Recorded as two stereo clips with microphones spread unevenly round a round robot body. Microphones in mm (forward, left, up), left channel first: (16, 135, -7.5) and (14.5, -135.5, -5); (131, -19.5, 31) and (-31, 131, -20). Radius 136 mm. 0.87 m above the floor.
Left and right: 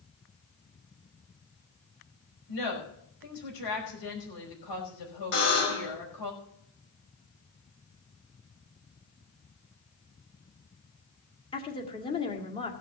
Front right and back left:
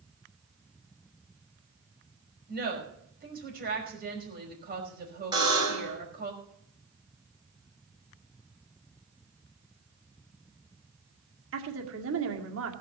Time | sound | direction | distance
2.5 | a woman speaking | 90° left | 5.5 m
5.3 | a buzzer | 65° left | 5.5 m
11.5 | a woman speaking | 160° left | 2.0 m